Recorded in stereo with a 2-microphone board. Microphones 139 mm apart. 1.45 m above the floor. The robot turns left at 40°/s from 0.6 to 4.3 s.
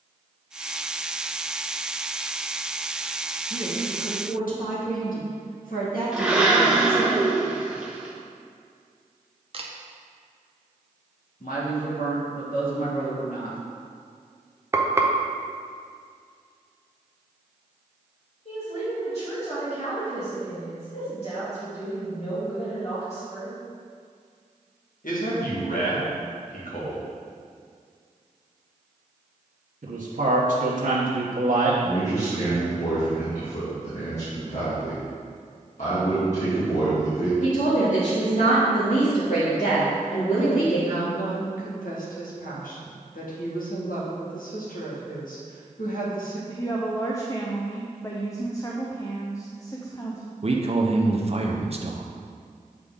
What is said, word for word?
Here is a fortified brandy. For a decade, it has been safe. My wings were burnt, but those of my brother were not. He is leaving the church on account of his opinions. His doubts are doing him no good at Oxford. Is that you, Rat? He called. It was Park, still trying to be polite. We just scanned the boy for any foot that answered the faculty. I wouldn't take your boy with a V. He told her that she was not the least afraid of death, and willingly gave... Now one confessed his passion, that he was in love with a sister of his, who had the... If you have a large family, by using several pans, six pounds... We call him the firing star.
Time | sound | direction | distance
3.5 | a woman speaking | 130° left | 2.5 m
6.1 | a blender | 5° right (ahead or behind) | 1.1 m
9.5 | a camera shutter | 45° right (ahead or behind) | 0.8 m
11.4 | a man speaking | 80° left | 2 m
14.7 | frying | 20° right (ahead or behind) | 0.7 m
18.4 | a woman speaking | 50° left (ahead or behind) | 3 m
25.0 | a man speaking | 80° left | 2.0 m
29.8 | a man speaking | 85° right | 1.1 m
31.8 | a man speaking | 55° left (ahead or behind) | 2.5 m
37.4 | a woman speaking | 80° left | 2.5 m
40.9 | a woman speaking | 80° left | 1.8 m
46.5 | a woman speaking | 20° left (ahead or behind) | 0.7 m
50.4 | a man speaking | 50° right (ahead or behind) | 0.8 m